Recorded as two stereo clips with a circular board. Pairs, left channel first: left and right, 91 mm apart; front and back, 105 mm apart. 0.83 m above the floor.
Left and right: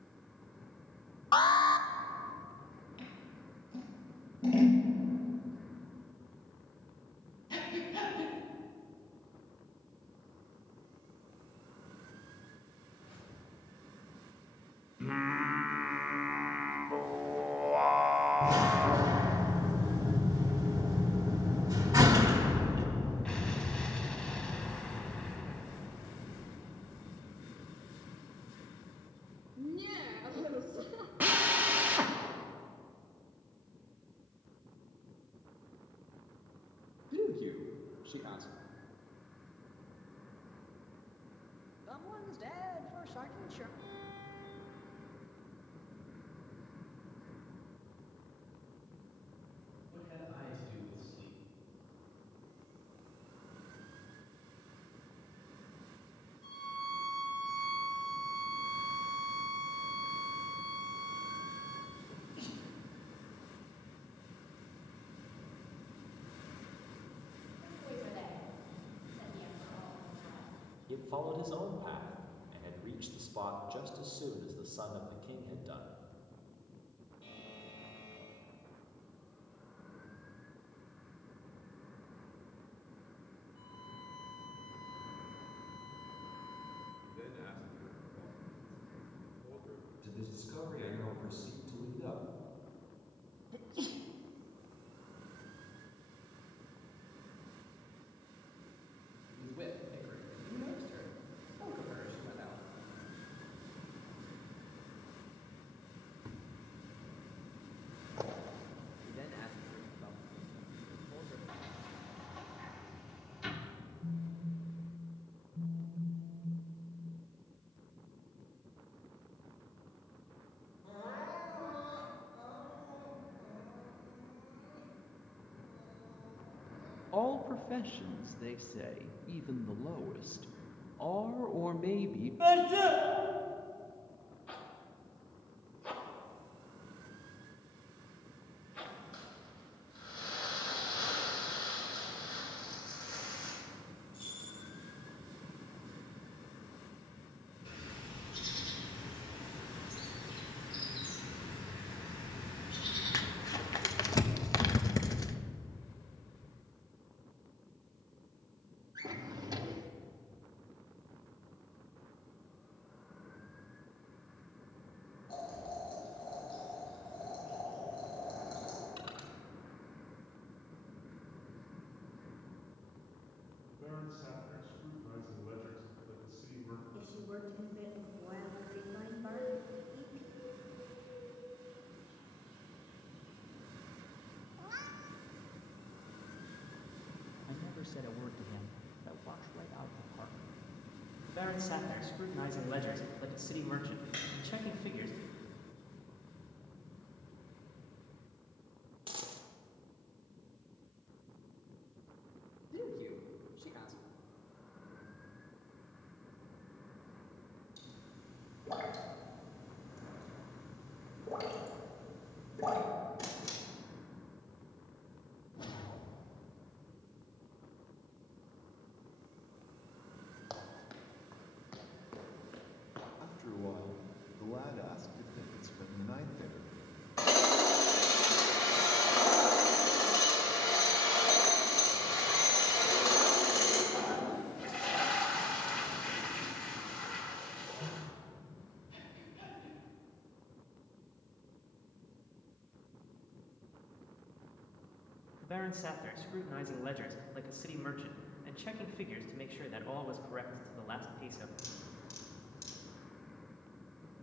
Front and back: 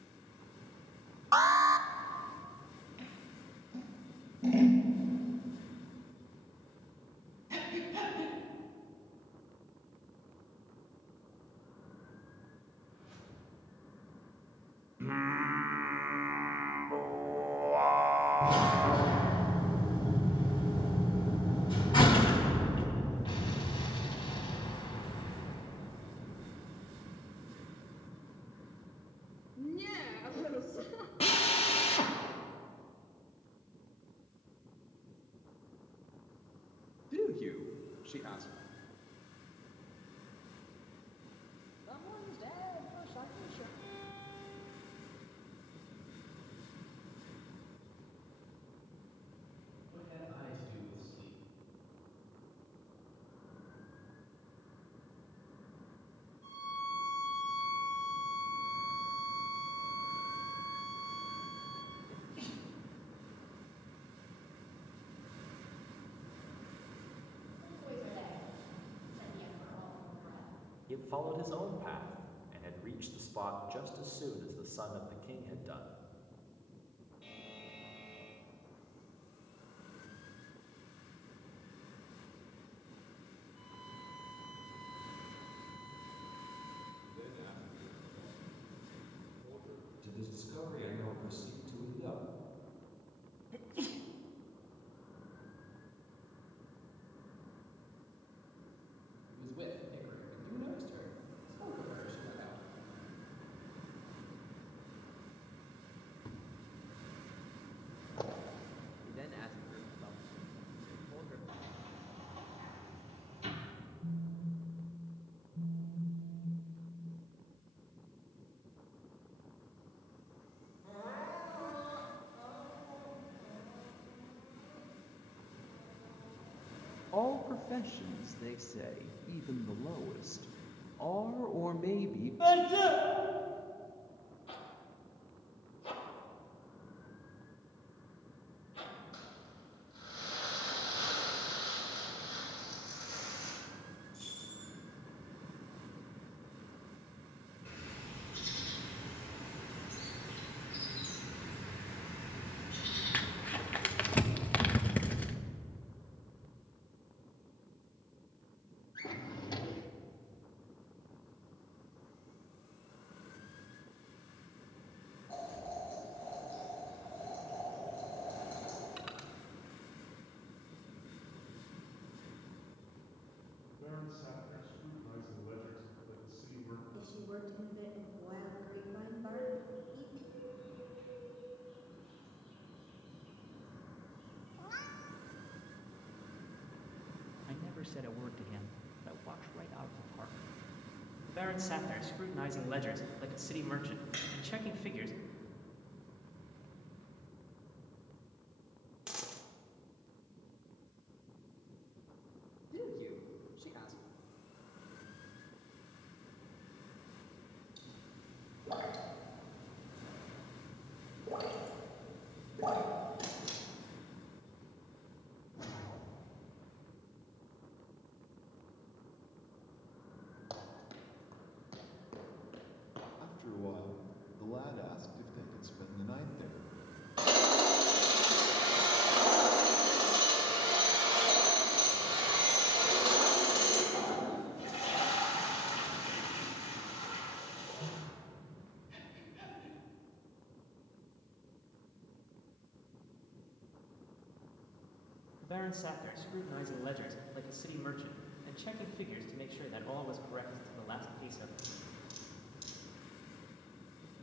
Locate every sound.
1.3 s an alarm: 120° left, 0.6 m
3.0 s scissors: 115° left, 4.5 m
7.5 s breathing: 120° left, 2.5 m
12.9 s a whoosh: 100° left, 5 m
15.0 s singing: 155° right, 0.5 m
18.4 s a door slam: 40° right, 1.3 m
23.2 s an explosion: 10° left, 1.0 m
29.6 s laughter: 70° right, 0.6 m
31.2 s a drill: 20° right, 0.7 m
37.1 s a man speaking: 80° right, 1.0 m
41.9 s a man speaking: straight ahead, 0.7 m
43.8 s a violin: 65° right, 1.1 m
49.9 s a man speaking: 145° left, 4.5 m
56.4 s a violin: 50° left, 3.5 m
62.1 s a sneeze: 80° left, 2 m
67.6 s a woman speaking: 125° left, 3.5 m
70.9 s a man speaking: 110° right, 1.2 m
77.2 s a buzzer: 95° left, 1.7 m
83.5 s a violin: 90° left, 2 m
87.0 s a man speaking: 160° left, 2 m
90.0 s a man speaking: 150° left, 4.5 m
93.5 s a sneeze: 110° right, 1.0 m
99.3 s a man speaking: 165° right, 1.6 m
106.2 s a thud: 40° right, 0.9 m
109.0 s a man speaking: 105° left, 0.6 m
111.5 s a sliding door: straight behind, 1.3 m
114.0 s a phone buzzing: 155° right, 0.8 m
120.8 s crying: 65° left, 2 m
127.1 s a woman speaking: 35° left, 0.5 m
132.4 s a scream: 35° right, 1.3 m
134.5 s a zipper: 15° left, 1.6 m
139.1 s crumpling: 50° left, 5 m
144.1 s keys jangling: 85° left, 3 m
147.7 s a bird: 70° left, 3 m
153.1 s crumpling: 70° left, 0.5 m
158.9 s a drawer: 45° right, 0.7 m
165.3 s boiling: 75° left, 3 m
169.0 s crushing: 95° right, 1.6 m
173.7 s a man speaking: 20° left, 2 m
176.9 s a woman speaking: 155° right, 1.3 m
179.3 s a bird: 85° left, 4 m
184.6 s a cat meowing: 50° right, 0.6 m
187.5 s a man speaking: 105° left, 0.7 m
191.3 s a man speaking: 95° left, 1.2 m
194.1 s breaking glass: 115° left, 5 m
199.1 s a dropped coin: 100° right, 0.8 m
202.7 s a man speaking: 50° left, 1.3 m
207.8 s a pop: 145° left, 2.5 m
213.2 s a camera shutter: 140° left, 3 m
215.5 s a whoosh: 55° left, 0.5 m
220.5 s running footsteps: 170° left, 2 m; by 223.1 s 155° left, 4.5 m
223.2 s a man speaking: 35° left, 1.1 m
227.2 s hammering: 140° left, 2.5 m
233.9 s a toilet flushing: 15° left, 2 m
238.9 s breathing: 95° left, 3.5 m
245.4 s a man speaking: 20° left, 1.1 m
251.6 s dripping: 145° left, 2 m